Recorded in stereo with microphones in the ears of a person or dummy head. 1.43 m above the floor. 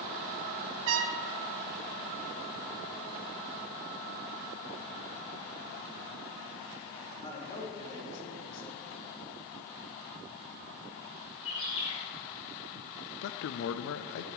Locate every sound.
0.9 s a trumpet: 70° right (ahead or behind), 0.9 m
7.2 s a man speaking: 35° left (ahead or behind), 5 m
11.4 s a bird: 35° left (ahead or behind), 4 m
13.2 s a man speaking: 70° left (ahead or behind), 0.5 m